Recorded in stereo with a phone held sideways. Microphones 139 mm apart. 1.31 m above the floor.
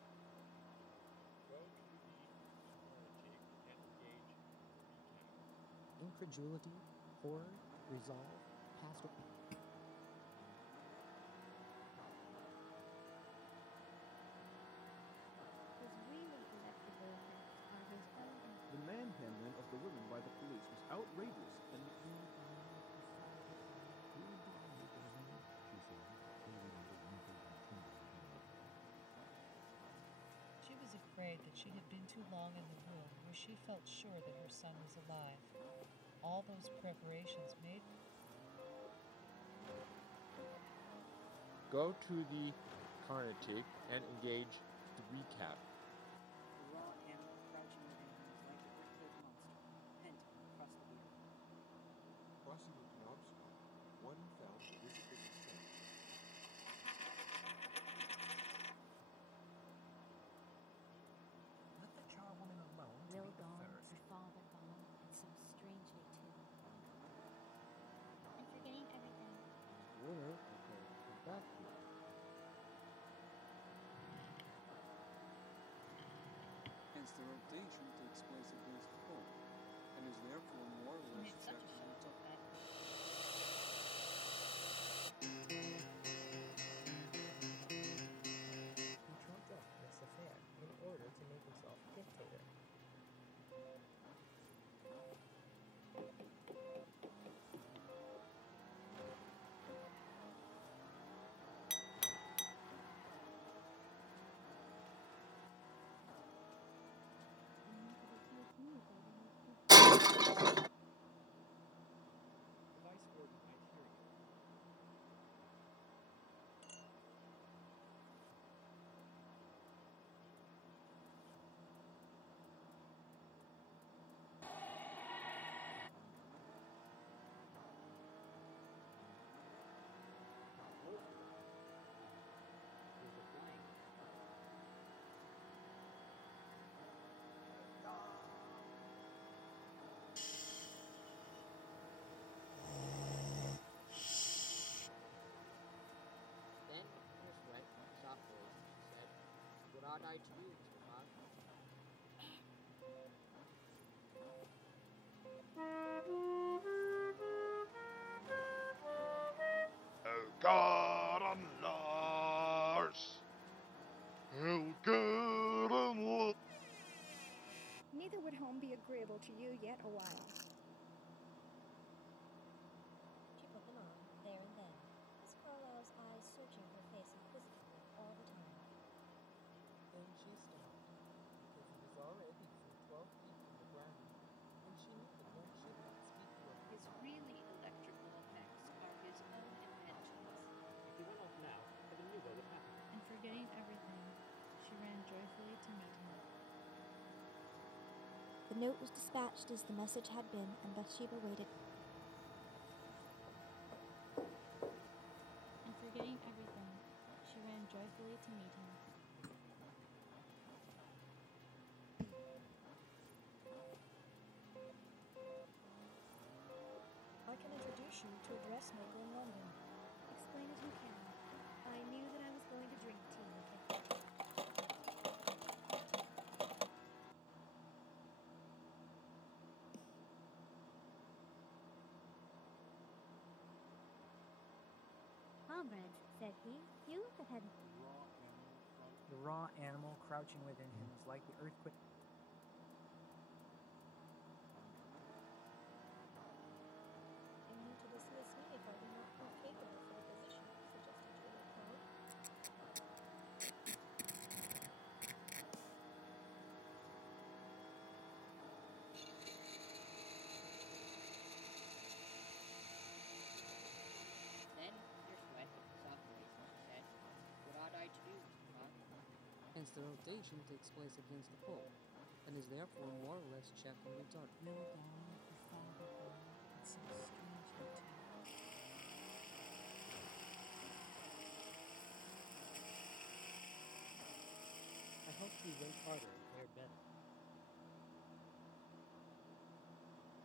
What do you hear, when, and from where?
1.5 s a man speaking: 85° left
6.0 s a man speaking: 30° left (ahead or behind)
9.2 s a drawer: 75° left (ahead or behind)
15.8 s a woman speaking: 75° left (ahead or behind)
18.7 s a man speaking: 20° left (ahead or behind)
22.0 s a woman speaking: 80° right
24.1 s a man speaking: 60° right (ahead or behind)
30.6 s a woman speaking: 60° right (ahead or behind)
41.7 s a man speaking: 30° right (ahead or behind)
46.6 s a man speaking: 80° left
52.5 s a man speaking: 45° left (ahead or behind)
54.6 s a blender: 85° right
56.4 s a dropped coin: 50° left (ahead or behind)
61.8 s a man speaking: 20° right (ahead or behind)
63.1 s a woman speaking: 10° right (ahead or behind)
68.4 s a woman speaking: 50° left (ahead or behind)
70.0 s a man speaking: 30° left (ahead or behind)
73.9 s a drawer: 65° left (ahead or behind)
76.9 s a man speaking: 25° right (ahead or behind)
81.1 s a woman speaking: 90° left
82.5 s a hair dryer: 45° left (ahead or behind)
85.2 s a guitar: 80° left
89.1 s a man speaking: 20° left (ahead or behind)
96.0 s running footsteps: 55° right (ahead or behind)
101.7 s a clink: centre (ahead or behind)
107.6 s a woman speaking: 60° right (ahead or behind)
109.7 s breaking glass: 30° right (ahead or behind)
112.8 s a man speaking: 65° right (ahead or behind)
116.6 s a clink: 50° left (ahead or behind)
124.4 s a shout: 15° left (ahead or behind)
130.8 s a man speaking: 75° right (ahead or behind)
137.5 s singing: 25° left (ahead or behind)
140.2 s snoring: 75° left (ahead or behind)
146.7 s a man speaking: 30° right (ahead or behind)
152.2 s whispering: 10° right (ahead or behind)
155.6 s a flute: centre (ahead or behind)
160.1 s singing: centre (ahead or behind)
166.4 s a squeak: 75° left (ahead or behind)
167.9 s a woman speaking: 65° right (ahead or behind)
170.0 s crumpling: 25° right (ahead or behind)
173.4 s a woman speaking: 45° left (ahead or behind)
179.8 s a woman speaking: 35° right (ahead or behind)
186.7 s a woman speaking: 85° right
190.9 s a man speaking: 65° left (ahead or behind)
192.9 s a woman speaking: 70° right (ahead or behind)
198.5 s a woman speaking: 35° right (ahead or behind)
201.6 s footsteps: 55° left (ahead or behind); by 206.7 s 20° left (ahead or behind)
205.7 s a woman speaking: 45° right (ahead or behind)
208.9 s a drawer: 20° left (ahead or behind)
212.0 s an explosion: 75° right (ahead or behind)
217.3 s a woman speaking: 50° right (ahead or behind)
220.1 s a woman speaking: 65° left (ahead or behind)
223.7 s dripping: 45° right (ahead or behind)
229.7 s a snare drum: 70° left (ahead or behind)
235.5 s a woman speaking: 10° left (ahead or behind)
237.6 s a man speaking: 50° right (ahead or behind)
239.1 s a man speaking: 20° left (ahead or behind)
240.7 s breathing: 5° left (ahead or behind)
247.5 s a woman speaking: 45° right (ahead or behind)
252.1 s tape being pulled: 80° right
255.5 s a snare drum: 75° left (ahead or behind)
258.9 s a blender: 45° right (ahead or behind)
264.6 s a man speaking: 65° right (ahead or behind)
269.6 s a man speaking: 30° right (ahead or behind)
274.4 s a woman speaking: 90° left
278.2 s frying: 85° left
285.1 s a man speaking: 60° left (ahead or behind)